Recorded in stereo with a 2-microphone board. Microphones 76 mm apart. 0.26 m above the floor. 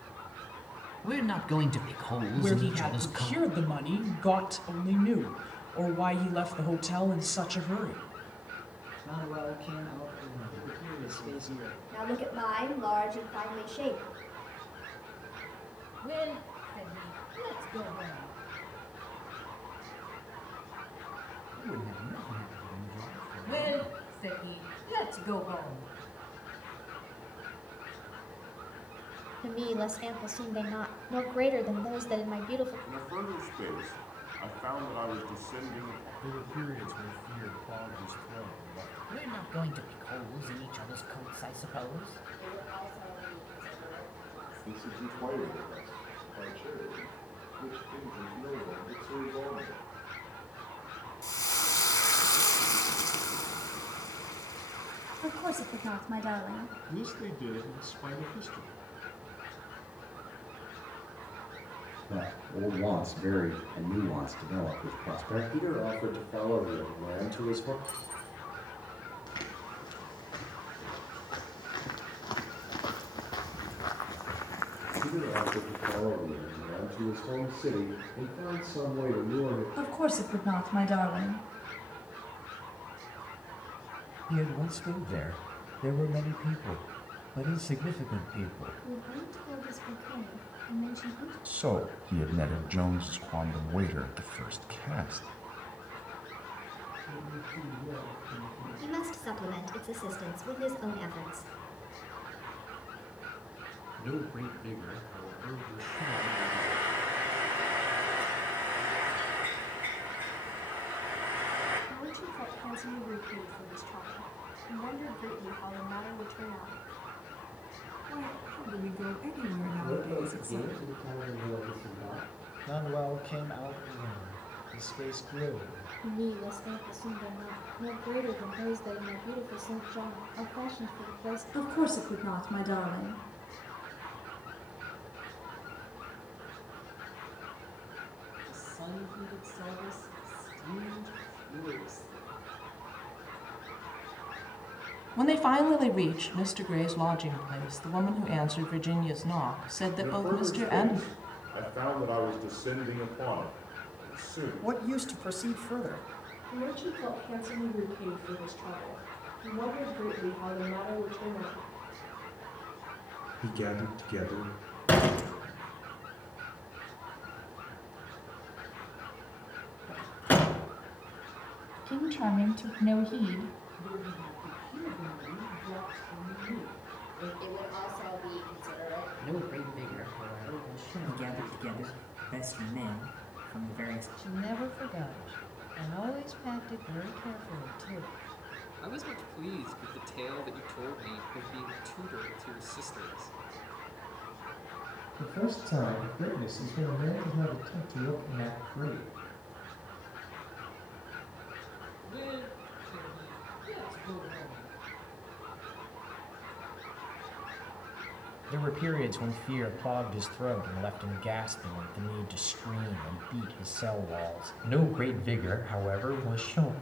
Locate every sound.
1.0 s a man speaking: 5° left (ahead or behind), 2.0 m
2.4 s a woman speaking: centre (ahead or behind), 1.4 m
9.1 s a man speaking: 15° right (ahead or behind), 2 m
10.5 s a man speaking: 5° right (ahead or behind), 6 m
11.9 s a woman speaking: centre (ahead or behind), 5 m
16.0 s a woman speaking: 25° right (ahead or behind), 2 m
21.6 s a man speaking: 35° right (ahead or behind), 2.0 m
23.4 s a woman speaking: 35° left (ahead or behind), 1.9 m
29.4 s a woman speaking: 15° right (ahead or behind), 1.0 m
32.9 s a man speaking: 40° right (ahead or behind), 2.5 m
36.2 s a man speaking: 30° right (ahead or behind), 1.7 m
39.1 s a man speaking: 20° left (ahead or behind), 1.1 m
42.4 s a woman speaking: 50° left (ahead or behind), 8 m
44.6 s a man speaking: 15° right (ahead or behind), 7.5 m
51.2 s frying: 55° left (ahead or behind), 0.9 m
55.2 s a woman speaking: 40° right (ahead or behind), 1.2 m
56.9 s a man speaking: 20° left (ahead or behind), 1.8 m
62.1 s a man speaking: 40° right (ahead or behind), 4.5 m
65.5 s a man speaking: 70° left (ahead or behind), 4.5 m
67.8 s a dropped coin: 25° right (ahead or behind), 5.5 m
69.3 s footsteps: 75° left (ahead or behind), 3.5 m; by 76.0 s 15° left (ahead or behind), 1.3 m
75.0 s a man speaking: 20° right (ahead or behind), 5 m
79.8 s a woman speaking: 15° left (ahead or behind), 1.7 m
84.3 s a man speaking: 10° left (ahead or behind), 1.0 m
88.8 s a woman speaking: 50° left (ahead or behind), 2.5 m
91.5 s a man speaking: 20° right (ahead or behind), 0.9 m
97.1 s a man speaking: 30° left (ahead or behind), 4.5 m
98.8 s a woman speaking: centre (ahead or behind), 3 m
104.0 s a man speaking: 5° left (ahead or behind), 3.5 m
105.8 s frying: 25° right (ahead or behind), 6.5 m
111.9 s a woman speaking: 40° left (ahead or behind), 1.6 m
118.1 s a woman speaking: 25° right (ahead or behind), 2.5 m
119.7 s a man speaking: 20° right (ahead or behind), 7 m
122.7 s a man speaking: 15° left (ahead or behind), 1.3 m
126.0 s a woman speaking: 55° right (ahead or behind), 4 m
131.5 s a woman speaking: 70° left (ahead or behind), 3 m
138.5 s a woman speaking: 45° right (ahead or behind), 6.5 m
145.2 s a woman speaking: 10° left (ahead or behind), 1.5 m
150.0 s a man speaking: 60° right (ahead or behind), 5 m
154.6 s a woman speaking: centre (ahead or behind), 1.1 m
156.5 s a woman speaking: 20° left (ahead or behind), 7 m
163.4 s a man speaking: 65° left (ahead or behind), 3.5 m
164.9 s a door slam: 25° left (ahead or behind), 2 m
171.9 s a woman speaking: 15° left (ahead or behind), 1.8 m
173.8 s a woman speaking: 5° right (ahead or behind), 5.5 m
177.4 s a woman speaking: 70° left (ahead or behind), 4 m
179.2 s a man speaking: 10° right (ahead or behind), 5.5 m
181.1 s a man speaking: 35° right (ahead or behind), 1.9 m
184.2 s a woman speaking: 15° left (ahead or behind), 1.2 m
188.8 s a man speaking: centre (ahead or behind), 2.5 m
195.2 s a man speaking: 75° left (ahead or behind), 4.5 m
202.1 s a woman speaking: 70° left (ahead or behind), 3.5 m
208.5 s a man speaking: 15° right (ahead or behind), 1.0 m
214.6 s a man speaking: 15° left (ahead or behind), 1.2 m